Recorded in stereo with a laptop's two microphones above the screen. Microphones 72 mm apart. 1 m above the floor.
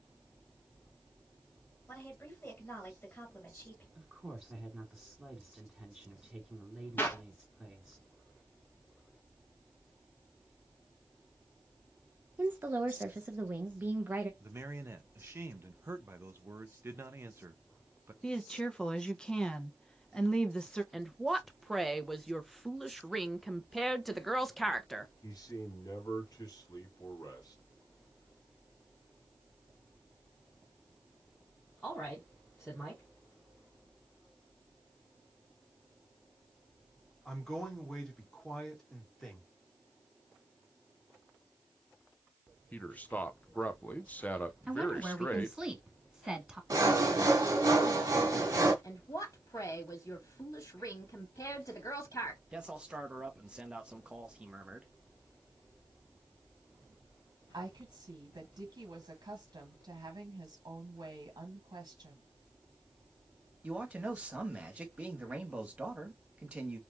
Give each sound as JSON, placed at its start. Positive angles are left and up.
{"t": 1.9, "sound": "a woman speaking", "side_deg": 20, "distance_m": 2.0}
{"t": 4.0, "sound": "a woman speaking", "side_deg": -15, "distance_m": 1.8}
{"t": 7.0, "sound": "a clap", "side_deg": 30, "distance_m": 1.1}
{"t": 12.4, "sound": "a woman speaking", "side_deg": -25, "distance_m": 0.8}
{"t": 14.4, "sound": "a man speaking", "side_deg": -35, "distance_m": 0.6}
{"t": 18.2, "sound": "a woman speaking", "side_deg": 10, "distance_m": 0.8}
{"t": 20.9, "sound": "a woman speaking", "side_deg": 5, "distance_m": 0.7}
{"t": 25.2, "sound": "a man speaking", "side_deg": 65, "distance_m": 1.6}
{"t": 31.8, "sound": "a woman speaking", "side_deg": 5, "distance_m": 1.4}
{"t": 37.2, "sound": "a man speaking", "side_deg": 10, "distance_m": 1.4}
{"t": 42.7, "sound": "a man speaking", "side_deg": 25, "distance_m": 0.5}
{"t": 44.7, "sound": "a woman speaking", "side_deg": -10, "distance_m": 2.0}
{"t": 46.7, "sound": "sawing", "side_deg": -50, "distance_m": 1.1}
{"t": 48.8, "sound": "a woman speaking", "side_deg": 50, "distance_m": 1.9}
{"t": 52.5, "sound": "a man speaking", "side_deg": -10, "distance_m": 0.8}
{"t": 57.5, "sound": "a woman speaking", "side_deg": -70, "distance_m": 1.2}
{"t": 63.6, "sound": "a man speaking", "side_deg": -20, "distance_m": 1.5}